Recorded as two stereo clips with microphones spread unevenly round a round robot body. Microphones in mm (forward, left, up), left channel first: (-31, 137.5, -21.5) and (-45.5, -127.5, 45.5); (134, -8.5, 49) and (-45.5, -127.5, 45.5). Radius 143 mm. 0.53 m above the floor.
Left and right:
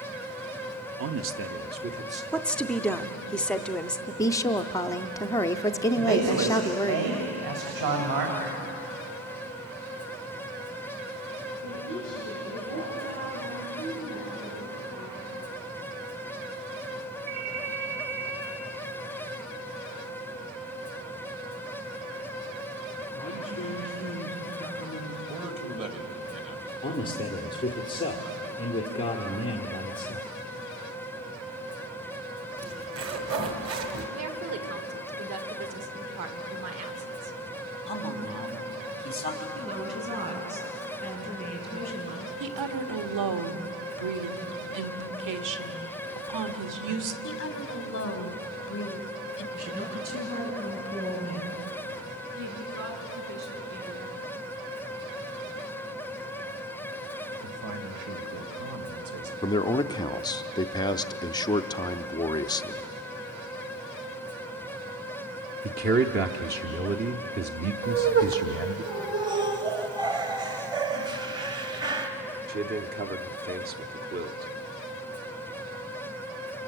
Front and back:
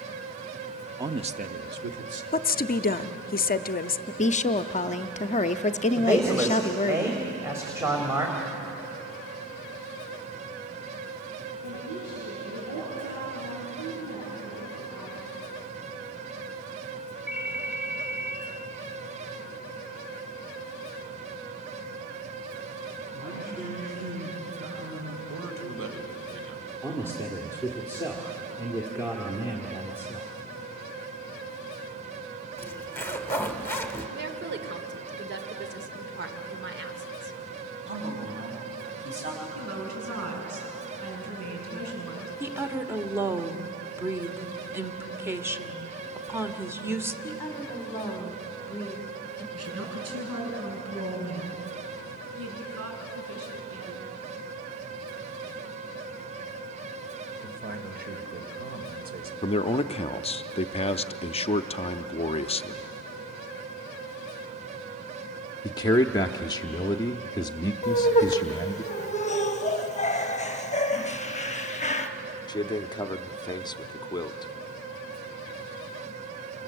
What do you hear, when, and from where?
1.0 s a man speaking: 85° right, 1.0 m; by 2.2 s 165° right, 1.6 m
2.3 s a woman speaking: 20° left, 0.8 m
4.1 s a woman speaking: 50° left, 0.8 m
6.0 s a man speaking: 70° right, 3.5 m
11.6 s a woman speaking: 140° right, 10 m
17.3 s a ringtone: 65° right, 4 m
23.1 s a man speaking: 155° left, 7.5 m
25.3 s a man speaking: 165° right, 3 m
26.8 s a man speaking: 140° left, 1.7 m
32.6 s a zipper: 45° right, 2.5 m
34.2 s a woman speaking: 125° right, 2.5 m
37.9 s a man speaking: 150° left, 4 m
39.5 s a woman speaking: 160° right, 6.5 m
42.4 s a woman speaking: 70° right, 1.7 m
47.2 s a woman speaking: 110° left, 1.9 m
49.5 s a woman speaking: 150° right, 6.5 m
52.4 s a woman speaking: 140° right, 5 m
57.4 s a man speaking: 105° right, 2.5 m
59.4 s a man speaking: 65° left, 0.7 m
65.6 s a man speaking: 35° right, 0.9 m
67.8 s laughter: 10° right, 1.1 m
72.5 s a man speaking: 35° right, 0.9 m